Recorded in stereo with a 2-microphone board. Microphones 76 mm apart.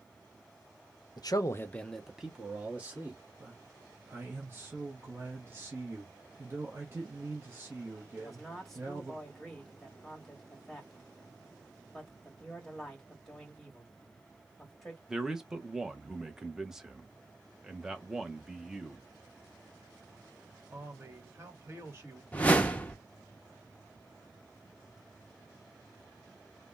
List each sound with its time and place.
1.2 s a man speaking: 65° left (ahead or behind), 0.6 m; by 3.3 s 25° right (ahead or behind), 1.7 m
3.4 s a man speaking: 30° right (ahead or behind), 0.8 m
8.1 s a man speaking: 5° left (ahead or behind), 2.0 m
15.1 s a man speaking: 5° right (ahead or behind), 0.8 m
20.7 s a man speaking: 35° right (ahead or behind), 1.5 m
22.3 s a whoosh: 20° left (ahead or behind), 0.7 m